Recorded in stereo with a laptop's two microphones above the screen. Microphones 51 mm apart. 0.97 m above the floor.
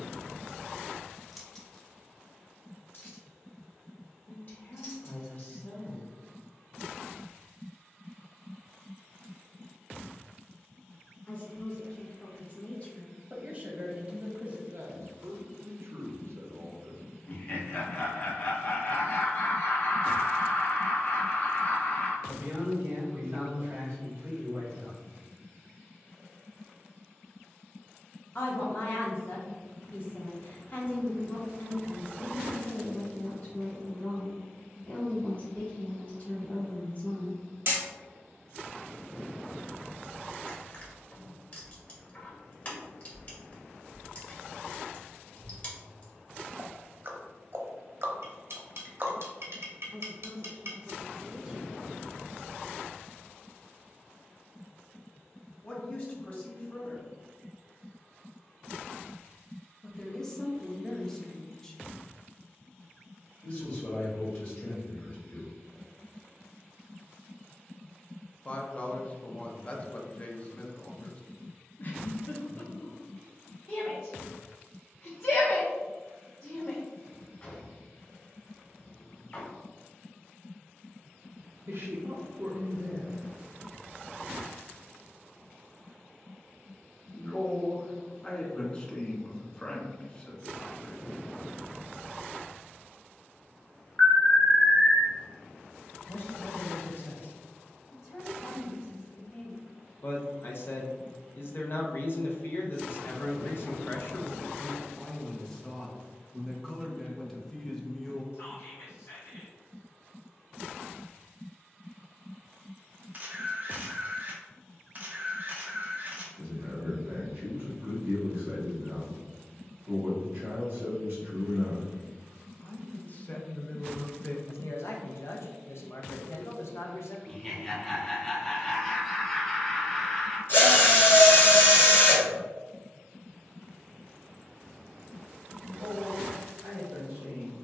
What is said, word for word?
I suppose it can't help its nature, but you're sugar into the prison. That's perfectly true, said Alden. Beyond the camp, we found the tracks completely wiped out. I want my answer, he said, handing me the box and pens. He didn't say whether that was right or wrong. He only wanted Vicky and I to turn it over and sign. What use to proceed further? But there is something very strange. This was what I hoped to strengthen her to do. Five dollars for one. That's what James Smith offers. Damn it! Damn it! Damn it! Is she up or in bed? No, I have been staying with a friend, said the operator. Most definitely a success. It's her tendencies to behave. But, I said, is there not reason to fear that this ever-increasing pressure will become an... Finally it stopped, when the colored man went to feed his meal. Talking is suspended. As a matter of fact, she was a good deal excited now. For what the child said was true enough. I had sat in the middle of her fit. As near as I can judge, Miss Margaret Kendall is not receptive. No, I have been staying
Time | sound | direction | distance
1.3 | keys jangling | centre (ahead or behind) | 0.8 m
4.3 | a woman speaking | 40° left (ahead or behind) | 1.4 m
11.3 | a woman speaking | 30° left (ahead or behind) | 0.7 m
13.3 | a woman speaking | 30° right (ahead or behind) | 0.7 m
14.7 | a man speaking | 70° right (ahead or behind) | 0.8 m
17.3 | laughter | 40° left (ahead or behind) | 0.7 m
22.3 | a man speaking | 50° right (ahead or behind) | 2.0 m
28.4 | a woman speaking | 50° left (ahead or behind) | 1.0 m
32.2 | a woman speaking | 35° left (ahead or behind) | 1.0 m
37.7 | hammering | 55° right (ahead or behind) | 1.3 m
40.5 | crushing | 35° left (ahead or behind) | 1.5 m
46.6 | ticking | 50° right (ahead or behind) | 0.7 m
48.2 | cutlery clinking | 65° right (ahead or behind) | 0.8 m
49.9 | a woman speaking | centre (ahead or behind) | 0.8 m
55.6 | a woman speaking | 40° left (ahead or behind) | 1.9 m
59.8 | a woman speaking | 10° left (ahead or behind) | 0.7 m
63.4 | a man speaking | 40° left (ahead or behind) | 1.5 m
68.5 | a man speaking | 30° left (ahead or behind) | 0.6 m
71.8 | a giggle | 45° left (ahead or behind) | 0.6 m
73.7 | a shout | 45° left (ahead or behind) | 1.7 m
77.1 | a drawer | 25° left (ahead or behind) | 1.6 m
81.7 | a woman speaking | 75° right (ahead or behind) | 0.6 m
87.1 | a man speaking | 25° left (ahead or behind) | 1.5 m
94.0 | an alarm | 25° left (ahead or behind) | 1.1 m
96.1 | a man speaking | 50° left (ahead or behind) | 0.9 m
97.9 | a woman speaking | 75° left (ahead or behind) | 1.5 m
100.0 | a man speaking | 50° left (ahead or behind) | 0.7 m
105.0 | a man speaking | 10° left (ahead or behind) | 0.7 m
108.3 | whispering | 70° left (ahead or behind) | 1.3 m
113.1 | a camera shutter | 40° right (ahead or behind) | 0.7 m
116.4 | a man speaking | 40° right (ahead or behind) | 1.7 m
122.6 | a man speaking | 35° left (ahead or behind) | 0.6 m
124.5 | a man speaking | 65° left (ahead or behind) | 0.6 m
127.3 | laughter | 10° left (ahead or behind) | 0.8 m
130.5 | a drill | 50° left (ahead or behind) | 1.3 m
135.6 | a man speaking | 40° right (ahead or behind) | 1.0 m